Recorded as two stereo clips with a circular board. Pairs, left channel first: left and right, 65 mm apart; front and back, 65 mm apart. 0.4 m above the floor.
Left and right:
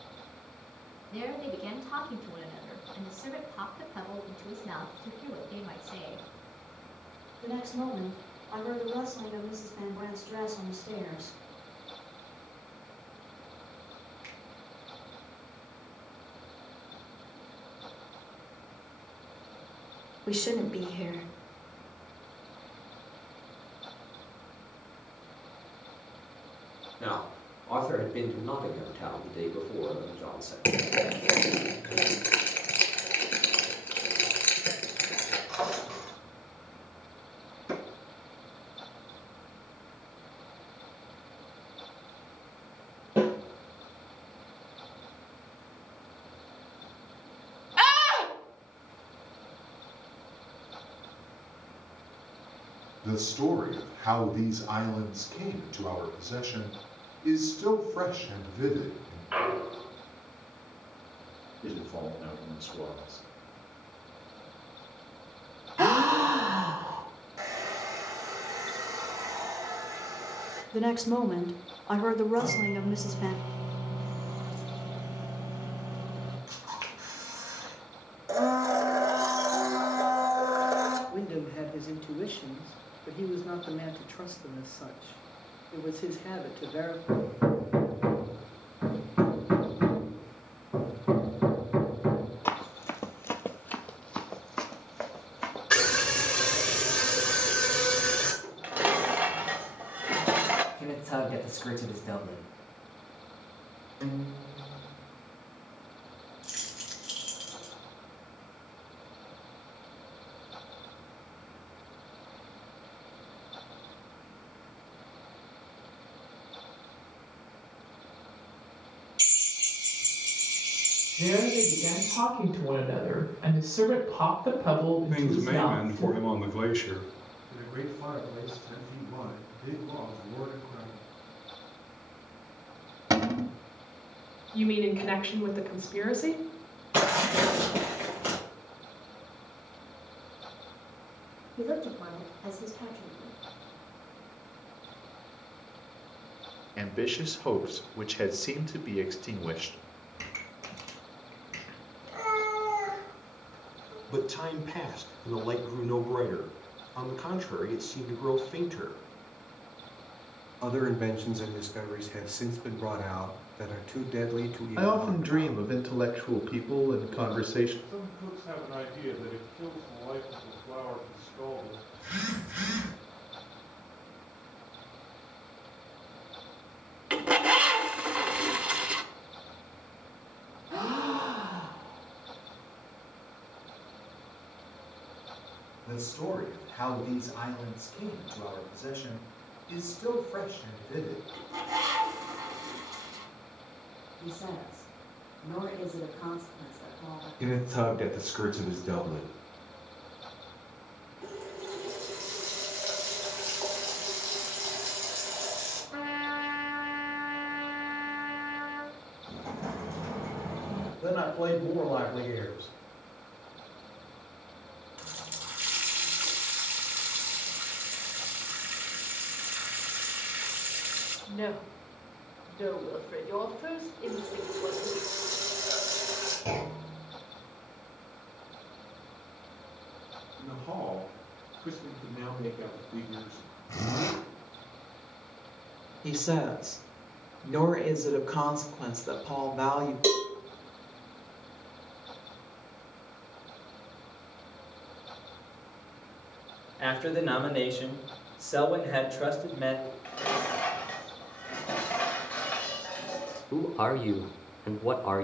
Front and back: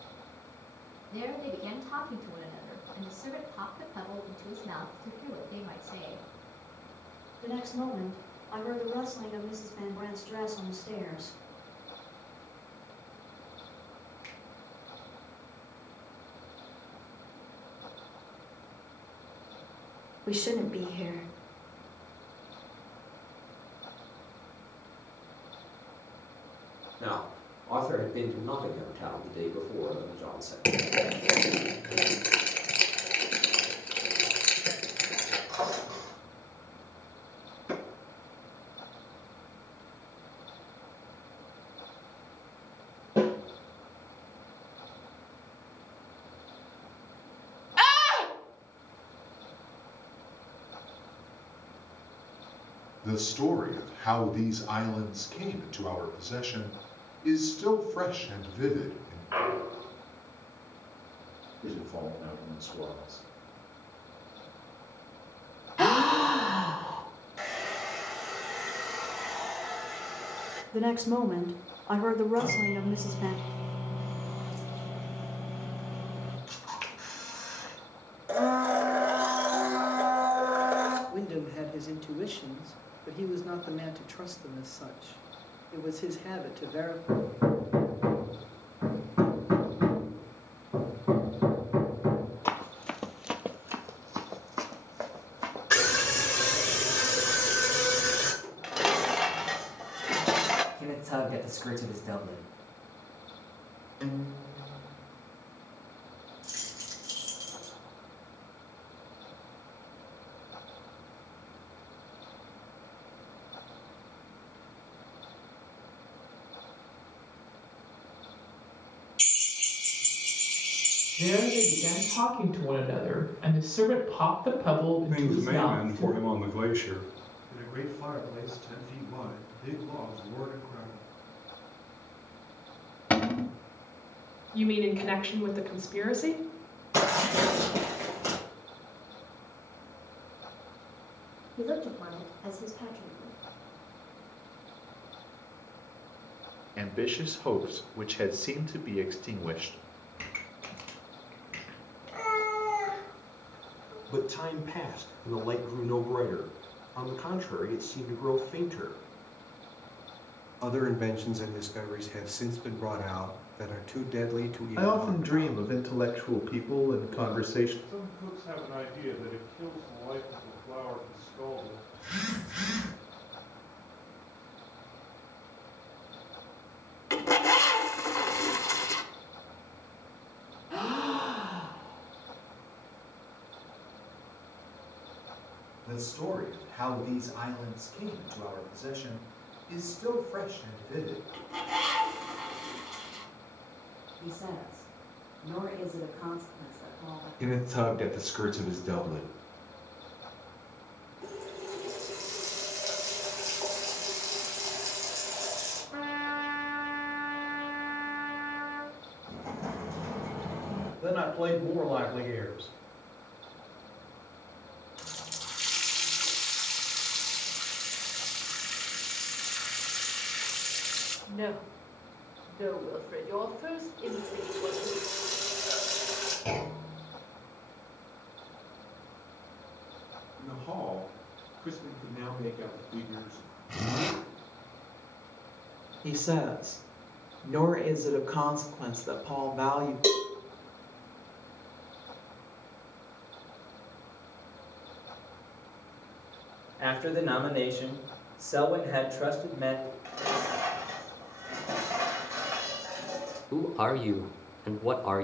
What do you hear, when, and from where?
1.1 s a woman speaking: 170° right, 3 m
7.4 s a woman speaking: 85° right, 1.9 m
14.2 s a finger snap: 140° right, 3.5 m
20.3 s a woman speaking: 175° left, 1.2 m
27.0 s a man speaking: 165° left, 2.5 m
30.6 s crushing: 55° left, 1.4 m
35.5 s a drawer: 170° right, 1.8 m
37.7 s a clap: 120° right, 3.5 m
43.2 s a snare drum: 145° right, 4.5 m
47.8 s a scream: 115° right, 1.0 m
53.0 s a man speaking: 85° right, 2 m
59.3 s a clunk: 155° right, 0.8 m
61.6 s a man speaking: 175° right, 4 m
65.8 s a gasp: 80° right, 1.4 m
67.4 s a hair dryer: 95° right, 1.0 m
70.7 s a woman speaking: straight behind, 0.9 m
72.4 s a microwave: 90° right, 2.5 m
76.5 s a camera shutter: 80° right, 2.5 m
78.3 s a blender: 125° right, 0.9 m
81.1 s a man speaking: 95° left, 0.8 m
87.1 s hammering: 160° right, 2 m
92.5 s running footsteps: 45° left, 0.6 m; by 95.6 s 175° left, 1.5 m
95.7 s a scream: 40° left, 1.1 m
98.4 s dishes clattering: 105° right, 0.6 m
100.8 s a man speaking: 150° left, 2.5 m
104.0 s a guitar: 105° right, 1.1 m
106.4 s keys jangling: 170° right, 1.6 m
119.2 s a drill: 80° right, 2.0 m
121.2 s a woman speaking: 110° right, 1.9 m
125.1 s a man speaking: straight behind, 1.6 m
127.5 s a man speaking: 90° right, 3.5 m
133.1 s a cupboard door: 65° right, 0.6 m
134.5 s a woman speaking: 50° left, 1.4 m
136.9 s tearing paper: 145° right, 5 m
141.6 s a woman speaking: 120° right, 3 m
146.8 s a man speaking: 170° right, 0.8 m
150.2 s a pop: 120° right, 1.3 m
152.0 s a cat meowing: 70° right, 2.5 m
154.1 s a man speaking: 10° right, 1.2 m
160.6 s a man speaking: 105° right, 1.1 m
164.8 s a man speaking: 30° right, 1.3 m
167.8 s a man speaking: 155° right, 1.8 m
171.9 s a phone buzzing: 115° right, 1.5 m
177.1 s a bird: 25° right, 0.5 m
180.7 s a gasp: 95° right, 2.5 m
185.9 s a man speaking: 140° left, 2.5 m
191.3 s a bird: 100° right, 1.5 m
194.2 s a woman speaking: 145° left, 2 m
197.4 s a man speaking: 120° right, 1.3 m
201.2 s a running tap: 145° right, 2.5 m
205.9 s a trumpet: 145° right, 4.5 m
209.3 s an explosion: 135° right, 2.5 m
211.0 s a man speaking: 110° left, 1.7 m
215.0 s a running tap: 80° right, 0.7 m
221.3 s a woman speaking: 145° left, 1.5 m
224.1 s a running tap: 80° right, 3 m
226.4 s a clunk: 70° right, 2 m
230.4 s a man speaking: 115° right, 4 m
233.7 s a zipper: 95° left, 1.9 m
236.0 s a woman speaking: 155° right, 1.1 m
240.0 s a cowbell: 135° right, 2.0 m
246.8 s a man speaking: 175° right, 1.8 m
249.8 s dishes clattering: 155° left, 1.3 m
253.5 s a man speaking: 70° left, 0.9 m